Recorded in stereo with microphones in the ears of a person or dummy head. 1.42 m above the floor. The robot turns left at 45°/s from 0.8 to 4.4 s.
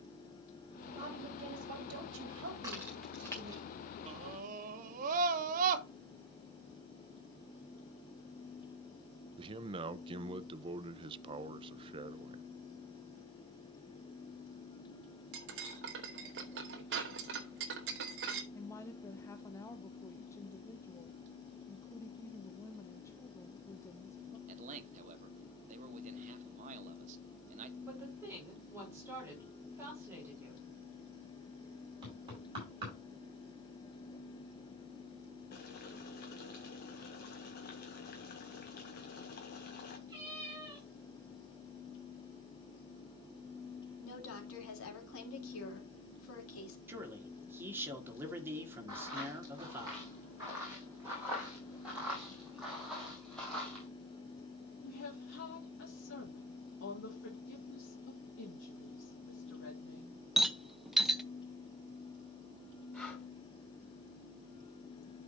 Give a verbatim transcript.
To him now Gimlet devoted his powers of shadowing. It might have been half an hour before each individual, including even the women and children, was in his club. At length, however, they were within half a mile of us, and I... But the thing, once started, fascinated you. Doctor has ever claimed a cure for a case. Surely he shall deliver thee from the snare of the fowl. We have had a sermon on the forgiveness of injuries, Mister Redmayne.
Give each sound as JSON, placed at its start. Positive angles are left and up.
{"t": 0.9, "sound": "a woman speaking", "azimuth_deg": -15, "distance_m": 7.0}
{"t": 2.6, "sound": "a crack", "side_deg": -15, "distance_m": 2.0}
{"t": 4.1, "sound": "a scream", "side_deg": -35, "distance_m": 1.1}
{"t": 9.4, "sound": "a man speaking", "side_deg": -30, "distance_m": 0.7}
{"t": 15.3, "sound": "cutlery clinking", "side_deg": -45, "distance_m": 0.9}
{"t": 18.5, "sound": "a woman speaking", "side_deg": 15, "distance_m": 0.5}
{"t": 24.5, "sound": "a man speaking", "side_deg": -40, "distance_m": 1.1}
{"t": 27.9, "sound": "a woman speaking", "side_deg": -10, "distance_m": 4.0}
{"t": 32.0, "sound": "knocking", "side_deg": -25, "distance_m": 6.5}
{"t": 35.5, "sound": "boiling", "side_deg": 50, "distance_m": 1.6}
{"t": 40.1, "sound": "a cat meowing", "side_deg": -20, "distance_m": 6.0}
{"t": 44.0, "sound": "a woman speaking", "side_deg": 80, "distance_m": 3.0}
{"t": 46.9, "sound": "a man speaking", "side_deg": -15, "distance_m": 1.6}
{"t": 48.9, "sound": "footsteps", "side_deg": -15, "distance_m": 5.5}
{"t": 54.8, "sound": "a woman speaking", "side_deg": 70, "distance_m": 1.9}
{"t": 60.4, "sound": "a rattle", "side_deg": -5, "distance_m": 0.5}
{"t": 62.9, "sound": "breathing", "side_deg": 5, "distance_m": 3.5}